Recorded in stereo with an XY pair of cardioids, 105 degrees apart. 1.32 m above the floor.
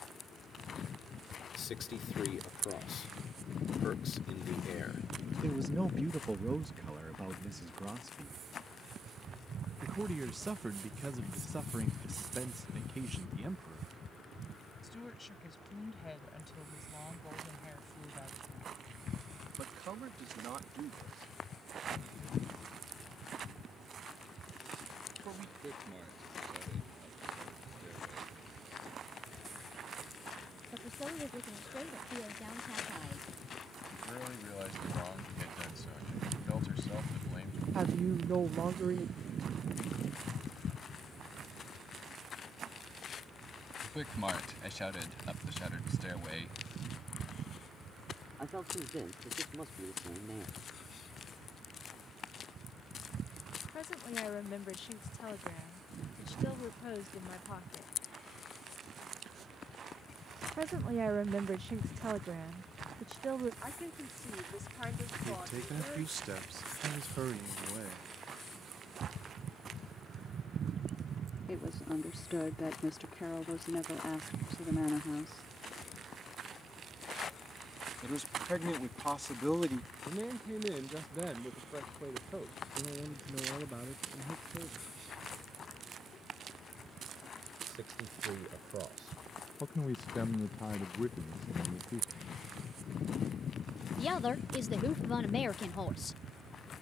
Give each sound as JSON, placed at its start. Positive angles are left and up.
{"t": 1.6, "sound": "a man speaking", "azimuth_deg": 60}
{"t": 5.4, "sound": "a man speaking", "azimuth_deg": -10}
{"t": 9.8, "sound": "a man speaking", "azimuth_deg": -20}
{"t": 14.8, "sound": "a woman speaking", "azimuth_deg": 25}
{"t": 19.6, "sound": "a man speaking", "azimuth_deg": -65}
{"t": 25.6, "sound": "a man speaking", "azimuth_deg": -20}
{"t": 30.7, "sound": "a woman speaking", "azimuth_deg": 10}
{"t": 33.9, "sound": "a man speaking", "azimuth_deg": 35}
{"t": 37.7, "sound": "a woman speaking", "azimuth_deg": -50}
{"t": 44.0, "sound": "a man speaking", "azimuth_deg": 5}
{"t": 48.4, "sound": "a man speaking", "azimuth_deg": -10}
{"t": 53.7, "sound": "a woman speaking", "azimuth_deg": 60}
{"t": 60.6, "sound": "a woman speaking", "azimuth_deg": -35}
{"t": 63.6, "sound": "a woman speaking", "azimuth_deg": 5}
{"t": 65.2, "sound": "a man speaking", "azimuth_deg": -55}
{"t": 71.5, "sound": "a woman speaking", "azimuth_deg": 15}
{"t": 78.0, "sound": "a man speaking", "azimuth_deg": 5}
{"t": 80.0, "sound": "a man speaking", "azimuth_deg": -5}
{"t": 82.8, "sound": "a man speaking", "azimuth_deg": 0}
{"t": 87.6, "sound": "a man speaking", "azimuth_deg": -55}
{"t": 89.6, "sound": "a man speaking", "azimuth_deg": 25}
{"t": 94.0, "sound": "a woman speaking", "azimuth_deg": 40}